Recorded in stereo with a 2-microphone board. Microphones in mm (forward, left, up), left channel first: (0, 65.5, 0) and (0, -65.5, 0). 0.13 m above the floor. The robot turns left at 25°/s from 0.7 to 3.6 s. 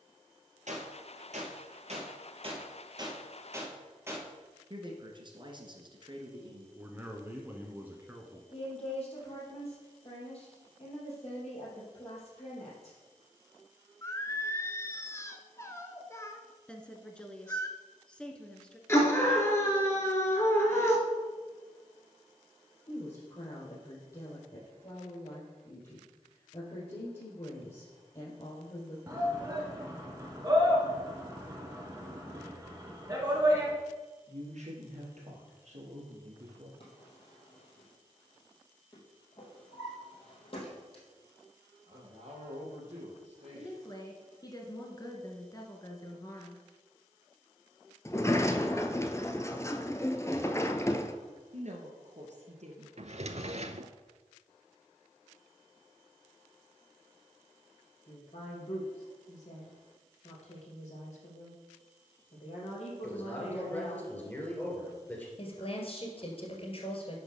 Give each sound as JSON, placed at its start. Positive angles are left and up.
{"t": 0.7, "sound": "a gunshot", "side_deg": -65, "distance_m": 2.0}
{"t": 4.7, "sound": "a man speaking", "side_deg": -35, "distance_m": 1.7}
{"t": 6.8, "sound": "a man speaking", "side_deg": -15, "distance_m": 1.1}
{"t": 8.5, "sound": "a woman speaking", "side_deg": 50, "distance_m": 4.0}
{"t": 14.0, "sound": "singing", "side_deg": 20, "distance_m": 0.9}
{"t": 16.7, "sound": "a woman speaking", "side_deg": 5, "distance_m": 1.4}
{"t": 18.9, "sound": "a scream", "side_deg": 20, "distance_m": 3.0}
{"t": 22.9, "sound": "a woman speaking", "side_deg": 30, "distance_m": 4.0}
{"t": 29.1, "sound": "a shout", "side_deg": -25, "distance_m": 1.3}
{"t": 34.3, "sound": "a man speaking", "side_deg": -60, "distance_m": 3.5}
{"t": 36.8, "sound": "a drawer", "side_deg": 45, "distance_m": 3.0}
{"t": 41.9, "sound": "a man speaking", "side_deg": -50, "distance_m": 4.0}
{"t": 43.5, "sound": "a woman speaking", "side_deg": 30, "distance_m": 1.6}
{"t": 48.0, "sound": "a sliding door", "side_deg": 20, "distance_m": 0.7}
{"t": 51.5, "sound": "a woman speaking", "side_deg": -60, "distance_m": 2.0}
{"t": 53.0, "sound": "a drawer", "side_deg": -55, "distance_m": 0.6}
{"t": 58.1, "sound": "a woman speaking", "side_deg": 55, "distance_m": 4.5}
{"t": 63.0, "sound": "a man speaking", "side_deg": 15, "distance_m": 2.5}
{"t": 65.4, "sound": "a woman speaking", "side_deg": 45, "distance_m": 2.0}